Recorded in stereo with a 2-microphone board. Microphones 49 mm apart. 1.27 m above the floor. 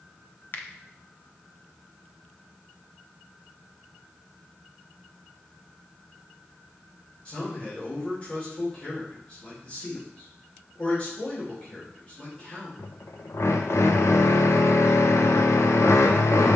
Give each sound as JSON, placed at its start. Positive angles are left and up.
{"t": 0.5, "sound": "a finger snap", "side_deg": 50, "distance_m": 0.7}
{"t": 7.2, "sound": "a man speaking", "side_deg": 25, "distance_m": 3.5}
{"t": 12.8, "sound": "a drill", "side_deg": 70, "distance_m": 0.6}